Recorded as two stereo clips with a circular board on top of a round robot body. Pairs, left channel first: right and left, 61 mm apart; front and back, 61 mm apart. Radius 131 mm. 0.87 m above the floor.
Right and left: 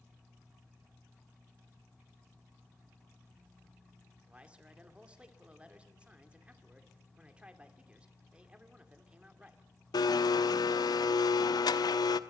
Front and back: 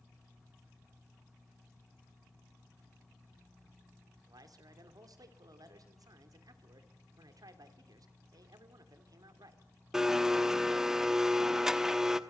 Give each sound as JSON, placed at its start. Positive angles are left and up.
{"t": 4.3, "sound": "a man speaking", "azimuth_deg": 165, "distance_m": 2.5}
{"t": 9.9, "sound": "a blender", "azimuth_deg": -95, "distance_m": 0.9}